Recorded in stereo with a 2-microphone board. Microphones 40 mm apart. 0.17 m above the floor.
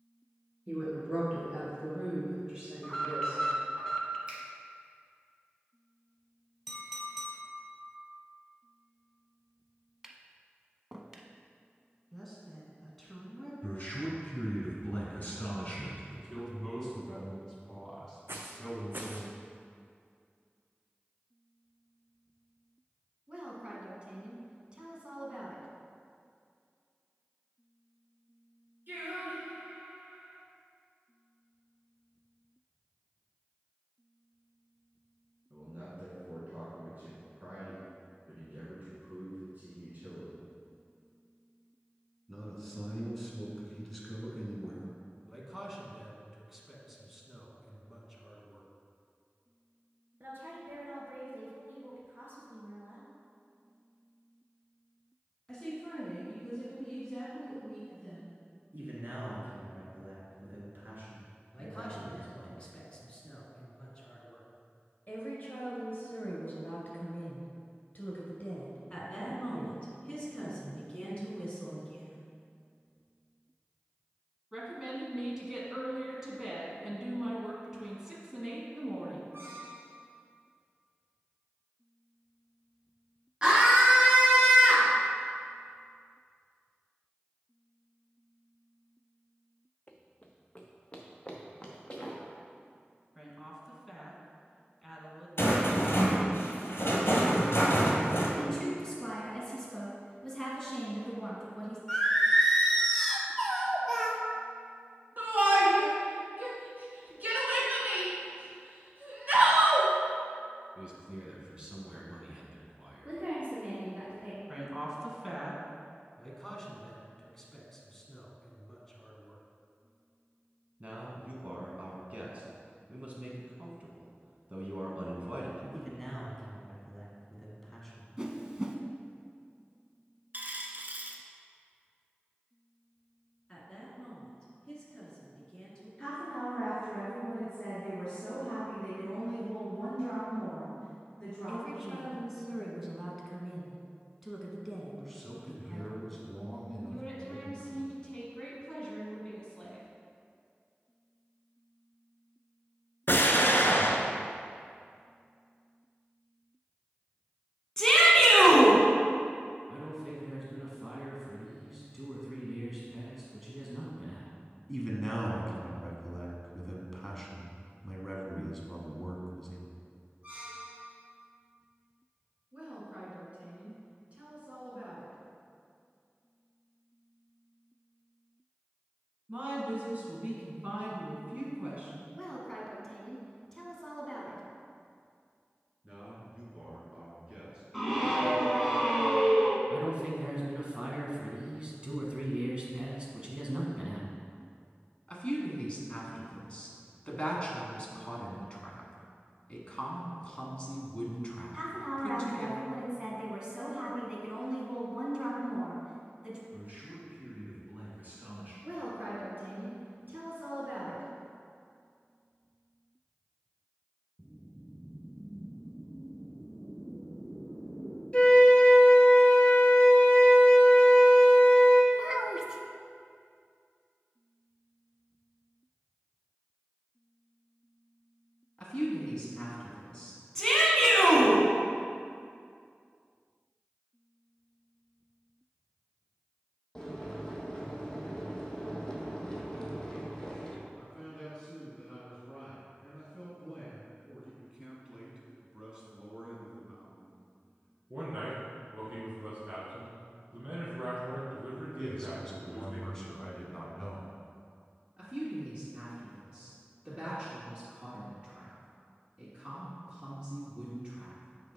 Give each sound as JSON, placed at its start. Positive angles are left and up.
{"t": 0.7, "sound": "a woman speaking", "side_deg": -30, "distance_m": 2.5}
{"t": 2.8, "sound": "an alarm", "side_deg": 15, "distance_m": 0.7}
{"t": 4.3, "sound": "a finger snap", "side_deg": -25, "distance_m": 1.6}
{"t": 6.7, "sound": "a clink", "side_deg": -5, "distance_m": 1.9}
{"t": 10.0, "sound": "tapping", "side_deg": -10, "distance_m": 0.6}
{"t": 12.1, "sound": "a woman speaking", "side_deg": 5, "distance_m": 1.4}
{"t": 13.6, "sound": "a man speaking", "side_deg": 35, "distance_m": 1.9}
{"t": 16.1, "sound": "a man speaking", "side_deg": 0, "distance_m": 1.7}
{"t": 18.3, "sound": "footsteps", "side_deg": -80, "distance_m": 0.8}
{"t": 23.3, "sound": "a woman speaking", "side_deg": -25, "distance_m": 1.4}
{"t": 28.9, "sound": "singing", "side_deg": -55, "distance_m": 2.5}
{"t": 35.5, "sound": "a man speaking", "side_deg": -45, "distance_m": 2.0}
{"t": 42.3, "sound": "a man speaking", "side_deg": 5, "distance_m": 1.7}
{"t": 45.3, "sound": "a man speaking", "side_deg": -5, "distance_m": 1.2}
{"t": 50.2, "sound": "a woman speaking", "side_deg": -60, "distance_m": 2.0}
{"t": 55.5, "sound": "a woman speaking", "side_deg": 15, "distance_m": 1.3}
{"t": 58.7, "sound": "a man speaking", "side_deg": -55, "distance_m": 1.9}
{"t": 61.5, "sound": "a man speaking", "side_deg": 25, "distance_m": 1.4}
{"t": 65.1, "sound": "a woman speaking", "side_deg": 40, "distance_m": 2.0}
{"t": 68.9, "sound": "a woman speaking", "side_deg": 20, "distance_m": 1.6}
{"t": 74.5, "sound": "a woman speaking", "side_deg": -10, "distance_m": 1.7}
{"t": 79.3, "sound": "a squeak", "side_deg": -75, "distance_m": 1.2}
{"t": 83.4, "sound": "a scream", "side_deg": -20, "distance_m": 2.0}
{"t": 89.9, "sound": "running footsteps", "side_deg": 30, "distance_m": 0.7}
{"t": 93.2, "sound": "a woman speaking", "side_deg": 0, "distance_m": 1.2}
{"t": 95.4, "sound": "a rattle", "side_deg": 70, "distance_m": 1.2}
{"t": 98.4, "sound": "a woman speaking", "side_deg": 10, "distance_m": 1.9}
{"t": 101.9, "sound": "singing", "side_deg": 5, "distance_m": 1.0}
{"t": 105.2, "sound": "a shout", "side_deg": -45, "distance_m": 1.7}
{"t": 110.8, "sound": "a man speaking", "side_deg": -25, "distance_m": 1.5}
{"t": 113.0, "sound": "a woman speaking", "side_deg": -35, "distance_m": 1.9}
{"t": 114.5, "sound": "a woman speaking", "side_deg": -15, "distance_m": 1.2}
{"t": 116.2, "sound": "a man speaking", "side_deg": 10, "distance_m": 1.1}
{"t": 120.8, "sound": "a man speaking", "side_deg": -35, "distance_m": 1.2}
{"t": 125.7, "sound": "a man speaking", "side_deg": 5, "distance_m": 1.3}
{"t": 128.2, "sound": "a whoosh", "side_deg": -20, "distance_m": 0.6}
{"t": 130.3, "sound": "a dropped coin", "side_deg": -45, "distance_m": 0.6}
{"t": 133.5, "sound": "a woman speaking", "side_deg": 20, "distance_m": 2.0}
{"t": 136.0, "sound": "a woman speaking", "side_deg": 20, "distance_m": 2.5}
{"t": 141.5, "sound": "a woman speaking", "side_deg": -5, "distance_m": 1.3}
{"t": 145.0, "sound": "a man speaking", "side_deg": 0, "distance_m": 1.4}
{"t": 146.9, "sound": "a woman speaking", "side_deg": 20, "distance_m": 1.8}
{"t": 153.1, "sound": "an explosion", "side_deg": 60, "distance_m": 0.6}
{"t": 157.8, "sound": "a shout", "side_deg": 15, "distance_m": 1.3}
{"t": 159.7, "sound": "a man speaking", "side_deg": -5, "distance_m": 1.1}
{"t": 164.7, "sound": "a man speaking", "side_deg": 5, "distance_m": 1.0}
{"t": 170.2, "sound": "a squeak", "side_deg": -30, "distance_m": 2.0}
{"t": 172.5, "sound": "a woman speaking", "side_deg": -35, "distance_m": 2.0}
{"t": 179.3, "sound": "a woman speaking", "side_deg": -35, "distance_m": 1.5}
{"t": 182.1, "sound": "a woman speaking", "side_deg": 10, "distance_m": 1.3}
{"t": 185.8, "sound": "a man speaking", "side_deg": -20, "distance_m": 2.5}
{"t": 187.7, "sound": "a scream", "side_deg": 0, "distance_m": 1.3}
{"t": 189.7, "sound": "a man speaking", "side_deg": -25, "distance_m": 1.2}
{"t": 195.1, "sound": "a woman speaking", "side_deg": 25, "distance_m": 1.2}
{"t": 201.5, "sound": "a woman speaking", "side_deg": -20, "distance_m": 1.7}
{"t": 206.5, "sound": "a man speaking", "side_deg": -45, "distance_m": 2.0}
{"t": 208.6, "sound": "a woman speaking", "side_deg": -50, "distance_m": 2.5}
{"t": 214.2, "sound": "a whoosh", "side_deg": 10, "distance_m": 0.9}
{"t": 218.1, "sound": "a flute", "side_deg": 25, "distance_m": 1.0}
{"t": 221.9, "sound": "a child speaking", "side_deg": -20, "distance_m": 0.6}
{"t": 228.6, "sound": "a woman speaking", "side_deg": 15, "distance_m": 1.1}
{"t": 230.3, "sound": "a shout", "side_deg": 15, "distance_m": 1.5}
{"t": 236.8, "sound": "boiling", "side_deg": 15, "distance_m": 1.2}
{"t": 240.8, "sound": "a man speaking", "side_deg": 10, "distance_m": 1.4}
{"t": 244.4, "sound": "a man speaking", "side_deg": -15, "distance_m": 1.4}
{"t": 247.9, "sound": "a man speaking", "side_deg": -40, "distance_m": 2.0}
{"t": 251.8, "sound": "a man speaking", "side_deg": 15, "distance_m": 1.3}
{"t": 255.0, "sound": "a woman speaking", "side_deg": -25, "distance_m": 1.9}